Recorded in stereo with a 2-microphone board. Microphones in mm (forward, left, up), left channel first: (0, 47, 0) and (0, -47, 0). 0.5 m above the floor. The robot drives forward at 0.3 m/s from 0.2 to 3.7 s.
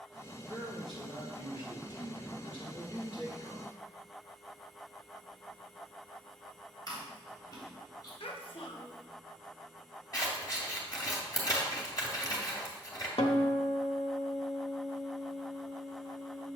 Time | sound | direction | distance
0.5 | a man speaking | 70° left (ahead or behind) | 3 m
6.9 | chewing | 45° left (ahead or behind) | 3.5 m
8.2 | a child speaking | 70° left (ahead or behind) | 1.0 m
10.1 | scissors | 40° left (ahead or behind) | 2 m
13.2 | a guitar | 75° left (ahead or behind) | 0.8 m